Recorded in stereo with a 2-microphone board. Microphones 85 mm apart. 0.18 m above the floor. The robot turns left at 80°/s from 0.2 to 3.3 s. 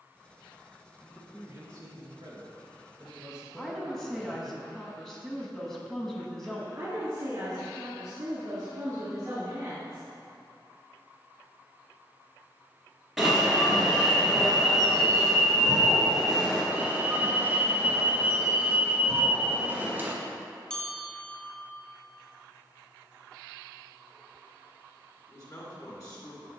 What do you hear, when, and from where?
1.0 s a man speaking: 5° left, 2.5 m; by 4.6 s 175° right, 2.5 m
3.6 s a woman speaking: 5° left (ahead or behind), 1.0 m
6.7 s a woman speaking: 40° right (ahead or behind), 1.6 m
13.2 s an alarm: centre (ahead or behind), 2 m
16.7 s an alarm: 25° right (ahead or behind), 1.3 m
20.7 s a bell: 10° left (ahead or behind), 1.6 m
25.3 s a man speaking: 45° left (ahead or behind), 2.5 m